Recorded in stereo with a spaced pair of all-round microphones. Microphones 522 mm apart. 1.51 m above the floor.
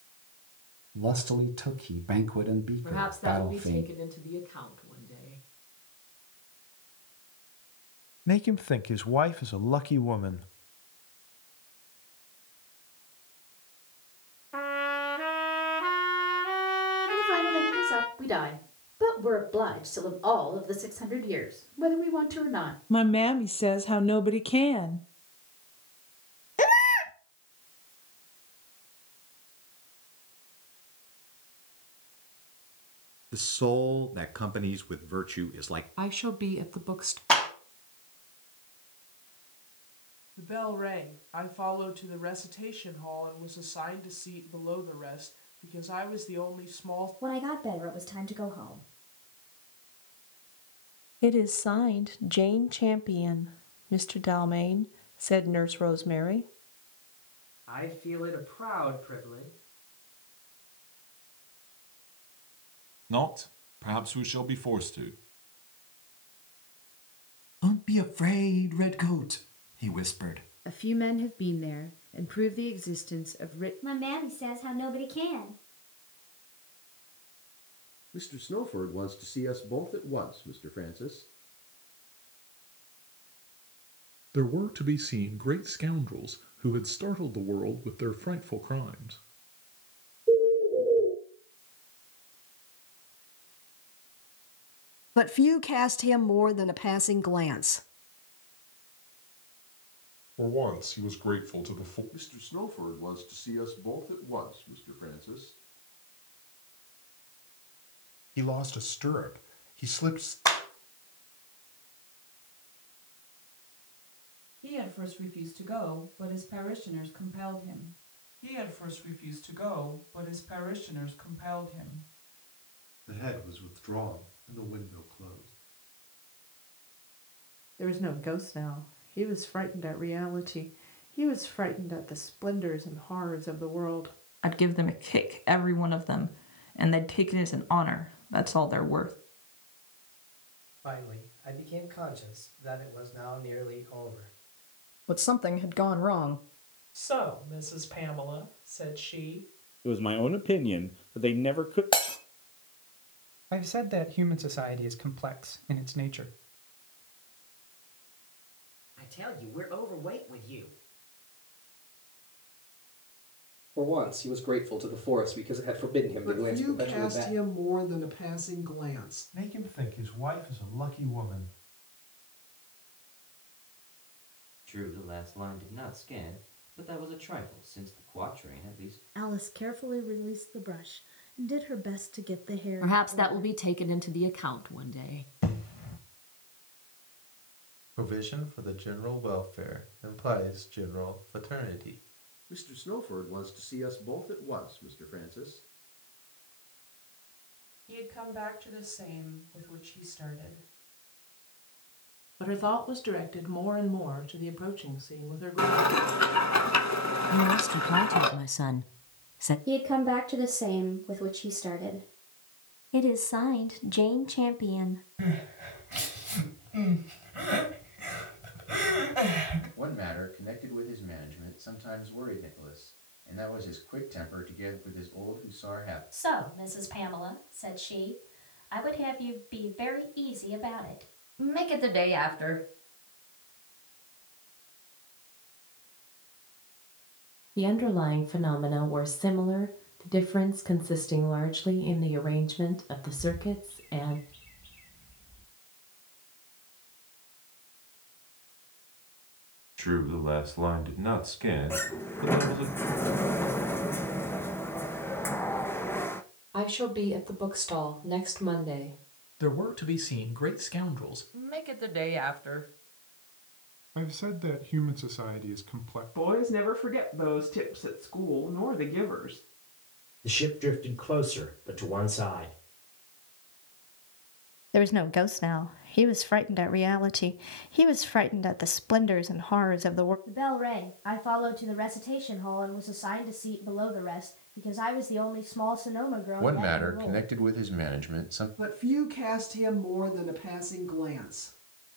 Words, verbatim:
Lustily took he banquet and beaker. Perhaps that will be taken into the account one day. Make him think his wife is a lucky woman. We die, but we're obliged to live all of the six hundred years, whether we want to or not. My mammy says how nobody can. The soul that companies with virtue is like, I shall be at the bookstore. The bell rang. I followed to the recitation hall and was assigned a seat below the rest, because I was the only small... When I got better, it was time to go home. It is signed Jane Champion, Mister Dalmain, said Nurse Rosemary. I feel it a proud privilege. Not. Perhaps we shall be forced to. Don't be afraid, Redcoat, he whispered. A few men have been there and proved the existence of Rit... My mammy says how nobody can. Mister Snowford wants to see us both at once, Mister Francis. There were to be seen great scoundrels who had startled the world with their frightful crimes. But few cast him more than a passing glance. For once, he was grateful to the full... Mister Snowford wants to see us both at once, Mister Francis. He lost a stirrup. He slipped... He at first refused to go, but his parishioners compelled him. He at first refused to go, but his parishioners compelled him. The head was withdrawn, and the window closed. There was no ghost now. He was frightened at reality. He was frightened at the splendors and horrors of the world. I'd give them a kick, every one of them, and they'd take it as an honor. That's all they're worth. Finally, I became conscious that it was now nearly over. But something had gone wrong. So, Missus Pamela, said she. It was my own opinion that they never could... I've said that human society is complex in its nature. I tell you, we're overweight with you. For once, he was grateful to the forest because it had forbidden him but to glance perpetually back. But few cast him more than a passing glance. Make him think his wife is a lucky woman. True, the last line did not scan, but that was a trifle, since the quatrain, at least. Alice carefully released the brush and did her best to get the hair... Perhaps that will be taken into the account one day. Provision for the general welfare implies general fraternity. Mister Snowford wants to see us both at once, Mister Francis. He had come back to the same with which he started. But her thought was directed more and more to the approaching scene with her grandmother. You must reply to it, my son. Said he had come back to the same with which he started. It is signed Jane Champion. One matter connected with his management sometimes worried Nicholas, and that was his quick temper together with his old hussar habits. So, Missus Pamela, said she, I would have you be very easy about it. Make it the day after. The underlying phenomena were similar, the difference consisting largely in the arrangement of the circuits and True, the last line did not scan, but that was a... I shall be at the bookstall next Monday. There were to be seen great scoundrels. Make it the day after. I've said that human society is complex. Boys never forget those tips at school, nor the givers. The ship drifted closer, but to one side. There was no ghost now. He was frightened at reality. He was frightened at the splendors and horrors of the world. The bell rang. I followed to the recitation hall and was assigned a seat below the rest because I was the only small Sonoma girl. One matter connected with his management. Some... But few cast him more than a passing glance.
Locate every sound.
0.9 s a man speaking: 60° right (ahead or behind), 1.4 m
2.8 s a woman speaking: 35° left (ahead or behind), 3 m
8.3 s a man speaking: 60° left (ahead or behind), 0.5 m
14.5 s a trumpet: centre (ahead or behind), 3.5 m
17.1 s a woman speaking: 5° right (ahead or behind), 4 m
22.9 s a woman speaking: 10° left (ahead or behind), 0.8 m
26.6 s a baby crying: 15° left (ahead or behind), 0.8 m
33.3 s a man speaking: 30° right (ahead or behind), 0.7 m
36.0 s a woman speaking: 30° right (ahead or behind), 1.0 m
37.3 s a clap: centre (ahead or behind), 3.5 m
40.4 s a woman speaking: 50° left (ahead or behind), 1.5 m
47.2 s a woman speaking: 5° right (ahead or behind), 2.5 m
51.2 s a woman speaking: 70° left (ahead or behind), 0.7 m
57.7 s a man speaking: 35° left (ahead or behind), 2.5 m
63.1 s a man speaking: 50° right (ahead or behind), 0.8 m
67.6 s a man speaking: 45° left (ahead or behind), 1.1 m
70.7 s a woman speaking: 25° left (ahead or behind), 0.7 m
73.8 s a woman speaking: 10° left (ahead or behind), 2.5 m
78.1 s a man speaking: 20° left (ahead or behind), 1.0 m
84.3 s a man speaking: 20° right (ahead or behind), 0.6 m
90.3 s a bird: centre (ahead or behind), 4 m
95.2 s a woman speaking: 50° left (ahead or behind), 0.5 m
100.4 s a man speaking: 75° left (ahead or behind), 1.6 m
102.1 s a man speaking: 50° left (ahead or behind), 2.5 m
108.4 s a man speaking: 65° left (ahead or behind), 1.2 m
110.5 s a clap: 5° left (ahead or behind), 3 m
114.6 s a woman speaking: 85° right, 2.5 m
118.4 s a woman speaking: 50° left (ahead or behind), 3.5 m
123.1 s a man speaking: 30° left (ahead or behind), 3 m
127.8 s a woman speaking: 5° left (ahead or behind), 1.3 m
134.4 s a woman speaking: 40° left (ahead or behind), 0.8 m
140.8 s a man speaking: 70° right (ahead or behind), 2.5 m
145.1 s a woman speaking: 65° left (ahead or behind), 0.6 m
146.9 s a woman speaking: 80° right, 3 m
149.8 s a man speaking: 10° left (ahead or behind), 0.7 m
151.9 s breaking glass: 10° left (ahead or behind), 1.4 m
153.5 s a man speaking: 80° right, 1.1 m
159.0 s a man speaking: 25° left (ahead or behind), 3.5 m
163.8 s a man speaking: 10° right (ahead or behind), 3 m
166.2 s a woman speaking: 25° left (ahead or behind), 2 m
169.3 s a man speaking: 60° left (ahead or behind), 4 m
174.7 s a man speaking: 10° right (ahead or behind), 4 m
179.2 s a woman speaking: 20° right (ahead or behind), 1.3 m
182.8 s a woman speaking: 35° left (ahead or behind), 0.8 m
185.4 s an explosion: 80° left, 1.5 m
188.0 s a man speaking: 80° right, 1.4 m
192.5 s a man speaking: 20° left (ahead or behind), 2 m
197.9 s a woman speaking: 5° right (ahead or behind), 4.5 m
202.4 s a woman speaking: 25° left (ahead or behind), 1.9 m
205.6 s dishes clattering: 30° left (ahead or behind), 0.8 m
207.3 s a woman speaking: 45° left (ahead or behind), 0.5 m
209.7 s a woman speaking: 5° right (ahead or behind), 3.5 m
212.9 s a woman speaking: 45° left (ahead or behind), 1.0 m
215.2 s crying: 75° right (ahead or behind), 3.5 m
219.8 s a man speaking: 70° left (ahead or behind), 2 m
226.1 s a woman speaking: 50° left (ahead or behind), 3.5 m
231.4 s a woman speaking: 50° right (ahead or behind), 1.6 m
237.6 s a woman speaking: 5° left (ahead or behind), 1.8 m
243.2 s a bird: 5° left (ahead or behind), 4 m
249.8 s a man speaking: 50° right (ahead or behind), 1.9 m
251.7 s a sliding door: 5° left (ahead or behind), 0.7 m
256.5 s a woman speaking: 10° right (ahead or behind), 4 m
259.4 s a man speaking: 50° left (ahead or behind), 1.6 m
261.3 s a woman speaking: 60° right (ahead or behind), 1.1 m
263.9 s a man speaking: 35° right (ahead or behind), 1.1 m
266.1 s a woman speaking: 40° left (ahead or behind), 1.9 m
270.2 s a man speaking: 5° left (ahead or behind), 3.5 m
274.7 s a woman speaking: 55° left (ahead or behind), 0.5 m
280.3 s a woman speaking: 50° left (ahead or behind), 1.2 m
286.4 s a man speaking: 65° right (ahead or behind), 1.1 m
288.6 s a woman speaking: 40° right (ahead or behind), 2.5 m